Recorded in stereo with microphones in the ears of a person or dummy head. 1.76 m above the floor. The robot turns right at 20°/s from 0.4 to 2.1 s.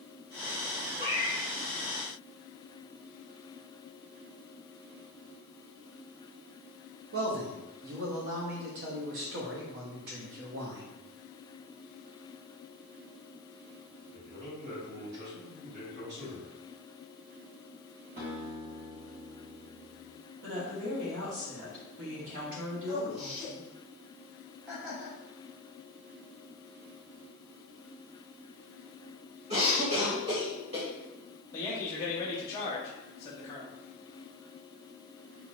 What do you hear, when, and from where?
1.0 s a cat meowing: 40° left (ahead or behind), 1.3 m; by 1.4 s 45° left (ahead or behind), 1.3 m
7.1 s a man speaking: 55° right (ahead or behind), 0.7 m
14.1 s a man speaking: 80° right, 2.0 m
18.2 s a guitar: 35° right (ahead or behind), 1.9 m
20.4 s a woman speaking: 70° right (ahead or behind), 1.5 m
22.9 s a man speaking: 5° right (ahead or behind), 1.9 m
29.5 s a cough: 35° right (ahead or behind), 1.5 m
31.5 s a man speaking: 20° left (ahead or behind), 0.8 m